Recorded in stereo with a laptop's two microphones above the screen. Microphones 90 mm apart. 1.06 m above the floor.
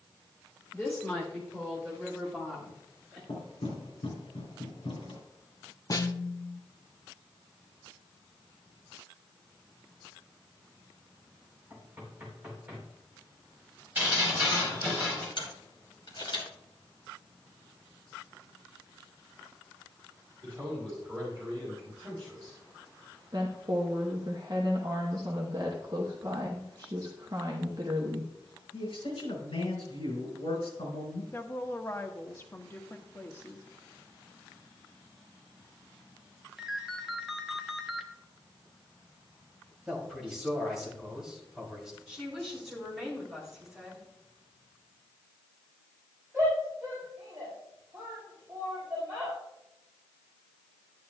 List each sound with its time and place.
0.7 s a woman speaking: 20° left (ahead or behind), 2 m; by 3.2 s 5° right (ahead or behind), 5.5 m
3.3 s knocking: 85° left, 3 m
5.9 s a snare drum: 40° left (ahead or behind), 0.5 m
11.7 s knocking: 15° right (ahead or behind), 3 m
13.9 s dripping: 20° right (ahead or behind), 4 m
15.4 s a camera shutter: 55° left (ahead or behind), 2.5 m
20.4 s a man speaking: 25° right (ahead or behind), 4 m
23.3 s a woman speaking: 45° right (ahead or behind), 0.9 m
28.7 s a man speaking: 85° left, 4 m
31.3 s a woman speaking: 25° left (ahead or behind), 1.2 m
36.6 s a ringtone: centre (ahead or behind), 0.6 m
39.9 s a man speaking: 5° right (ahead or behind), 2.5 m
42.1 s a woman speaking: 5° right (ahead or behind), 3 m
46.3 s a shout: 20° right (ahead or behind), 5 m